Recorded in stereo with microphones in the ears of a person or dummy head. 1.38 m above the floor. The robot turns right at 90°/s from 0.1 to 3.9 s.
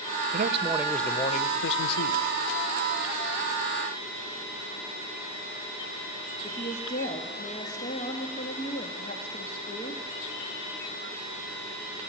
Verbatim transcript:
The next morning was the morning of Christmas Eve. If he is dead, may I stay on with one of you and perhaps go to school?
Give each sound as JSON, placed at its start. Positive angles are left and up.
{"t": 0.3, "sound": "a man speaking", "azimuth_deg": -50, "distance_m": 0.7}
{"t": 6.4, "sound": "a woman speaking", "side_deg": 35, "distance_m": 1.9}